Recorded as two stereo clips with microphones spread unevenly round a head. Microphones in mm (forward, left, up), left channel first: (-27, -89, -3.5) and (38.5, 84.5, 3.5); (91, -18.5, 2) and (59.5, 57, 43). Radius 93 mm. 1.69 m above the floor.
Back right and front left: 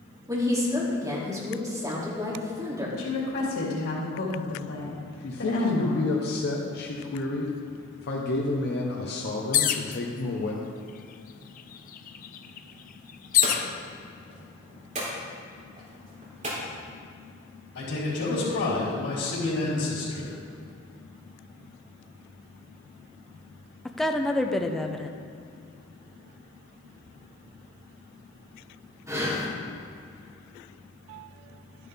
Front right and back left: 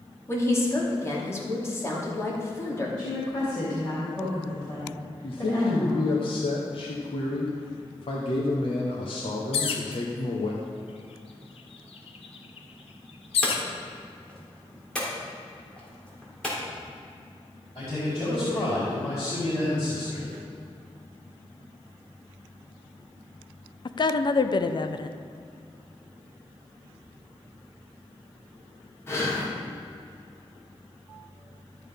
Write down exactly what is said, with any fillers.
When he spoke again, his words sounded like thunder. She requested to have a vote for the plan. You think he would be upset, she queried, if I gave a man a sovereign to take him away? I take a jealous pride in my Simian ancestor. I've got another bit of evidence.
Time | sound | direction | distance
0.3 | a woman speaking | 5° right | 3 m
3.0 | a woman speaking | 135° right | 3 m
5.2 | a man speaking | 75° right | 1.3 m
9.5 | a bird | 105° right | 0.6 m
13.4 | hammering | 20° left | 3.5 m
17.8 | a man speaking | 125° right | 4 m
23.9 | a woman speaking | 20° right | 0.7 m
29.1 | breathing | 5° right | 3 m